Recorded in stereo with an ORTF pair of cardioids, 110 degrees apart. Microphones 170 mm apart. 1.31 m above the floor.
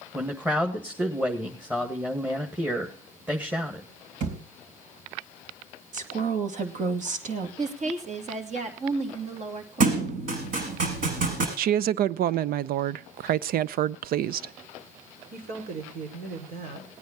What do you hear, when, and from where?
0.1 s a man speaking: 5° right, 2 m
4.2 s a thud: 50° right, 3.5 m
5.9 s a woman speaking: 50° right, 2.5 m
7.6 s a woman speaking: 45° right, 3 m
9.8 s a thud: 55° right, 5.5 m
11.6 s a woman speaking: 60° right, 0.6 m
15.3 s a woman speaking: 65° right, 4 m